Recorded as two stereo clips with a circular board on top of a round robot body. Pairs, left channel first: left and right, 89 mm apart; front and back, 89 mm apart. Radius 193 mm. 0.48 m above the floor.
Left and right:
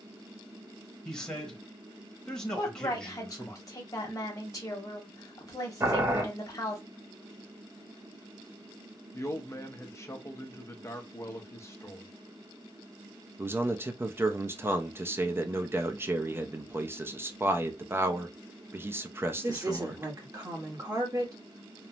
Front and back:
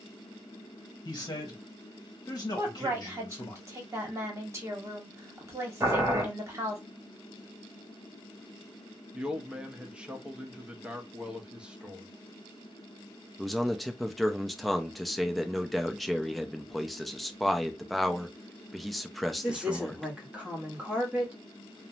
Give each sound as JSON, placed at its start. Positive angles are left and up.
{"t": 1.1, "sound": "a man speaking", "azimuth_deg": 10, "distance_m": 1.2}
{"t": 2.6, "sound": "a woman speaking", "azimuth_deg": 130, "distance_m": 1.2}
{"t": 5.8, "sound": "boiling", "azimuth_deg": -130, "distance_m": 1.3}
{"t": 9.1, "sound": "a man speaking", "azimuth_deg": 110, "distance_m": 0.9}
{"t": 13.4, "sound": "a man speaking", "azimuth_deg": -90, "distance_m": 0.7}
{"t": 19.4, "sound": "a woman speaking", "azimuth_deg": -105, "distance_m": 1.5}